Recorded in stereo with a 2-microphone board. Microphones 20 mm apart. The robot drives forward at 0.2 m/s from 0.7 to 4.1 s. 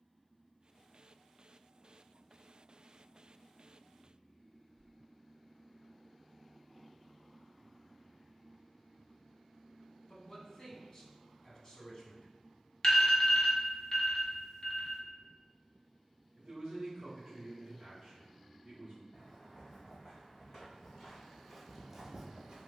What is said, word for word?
But what things? asked Sir Richmond. If there was any coquetry in the action, it was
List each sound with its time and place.
4.8 s a whoosh: centre (ahead or behind), 1.5 m
10.1 s a man speaking: 25° left (ahead or behind), 0.8 m
12.8 s an alarm: 25° left (ahead or behind), 1.0 m
16.4 s a man speaking: 40° right (ahead or behind), 1.0 m
19.1 s footsteps: 30° left (ahead or behind), 1.8 m; by 22.7 s 40° right (ahead or behind), 0.7 m